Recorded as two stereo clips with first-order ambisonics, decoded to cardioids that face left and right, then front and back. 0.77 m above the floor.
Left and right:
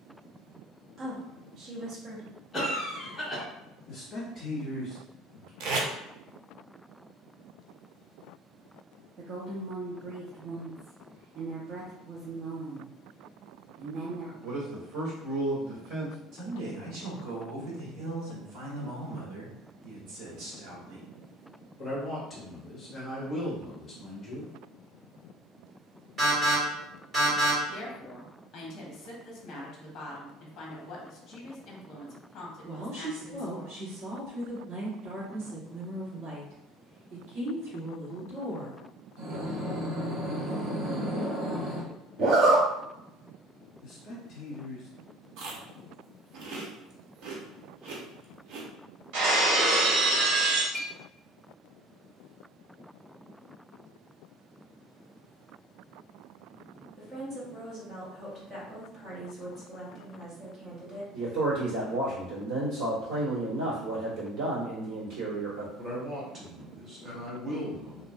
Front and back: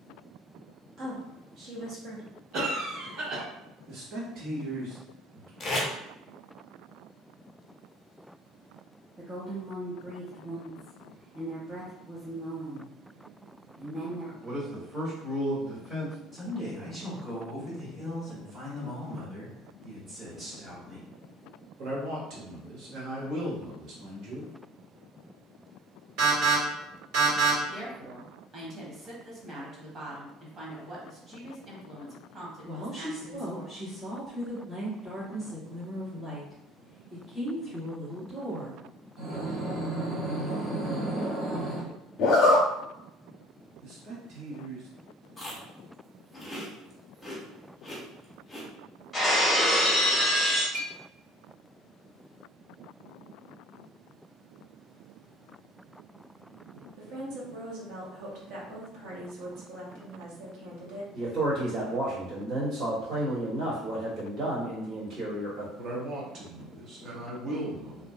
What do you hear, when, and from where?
1.0 s a woman speaking: 135° right, 0.8 m
2.5 s a cough: 170° left, 1.0 m
3.9 s a man speaking: 140° left, 1.4 m
5.6 s tape being pulled: 65° right, 0.6 m
9.2 s a woman speaking: 110° right, 0.6 m
14.4 s a man speaking: 120° right, 1.9 m
16.3 s a man speaking: 110° right, 1.4 m
21.8 s a man speaking: 160° left, 1.1 m
26.2 s an alarm: 165° right, 1.8 m
27.7 s a woman speaking: 125° left, 0.8 m
32.6 s a woman speaking: 90° right, 1.8 m
39.2 s breathing: 110° right, 1.9 m
42.2 s a zipper: 45° right, 0.6 m
43.8 s a man speaking: 145° left, 1.7 m
45.4 s chewing: 80° right, 0.6 m
49.1 s breaking glass: 90° right, 1.0 m
50.7 s a clink: 170° right, 1.6 m
57.0 s a woman speaking: 155° right, 1.1 m
61.1 s a man speaking: 125° right, 1.9 m
65.8 s a man speaking: 150° right, 0.8 m